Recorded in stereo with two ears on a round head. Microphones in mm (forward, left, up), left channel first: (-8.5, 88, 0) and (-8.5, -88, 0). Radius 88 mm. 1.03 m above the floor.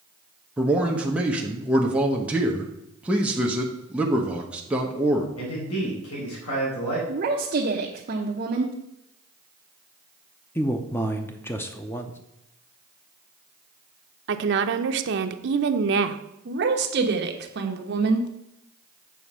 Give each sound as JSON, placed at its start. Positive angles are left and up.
{"t": 0.6, "sound": "a man speaking", "side_deg": -5, "distance_m": 0.9}
{"t": 5.4, "sound": "a man speaking", "side_deg": 90, "distance_m": 4.5}
{"t": 7.1, "sound": "a woman speaking", "side_deg": -50, "distance_m": 0.8}
{"t": 10.6, "sound": "a man speaking", "side_deg": 10, "distance_m": 0.6}
{"t": 14.3, "sound": "a woman speaking", "side_deg": -65, "distance_m": 0.7}
{"t": 16.4, "sound": "a woman speaking", "side_deg": -60, "distance_m": 1.1}